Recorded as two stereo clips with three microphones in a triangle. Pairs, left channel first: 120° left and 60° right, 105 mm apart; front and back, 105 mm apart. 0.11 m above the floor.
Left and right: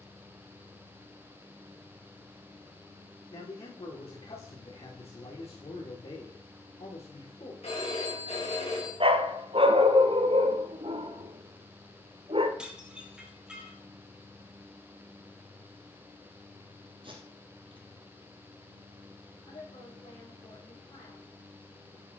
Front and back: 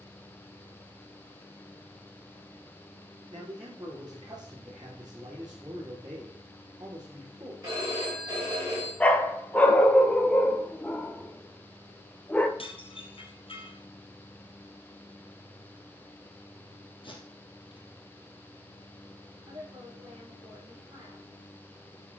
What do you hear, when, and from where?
3.3 s a man speaking: 135° left, 6.5 m
7.6 s a phone ringing: 130° left, 5.5 m
9.0 s a dog barking: 75° right, 0.9 m
12.6 s dishes clattering: 20° left, 2 m
17.0 s tape being pulled: 30° right, 3.5 m
19.5 s a woman speaking: 135° left, 5.5 m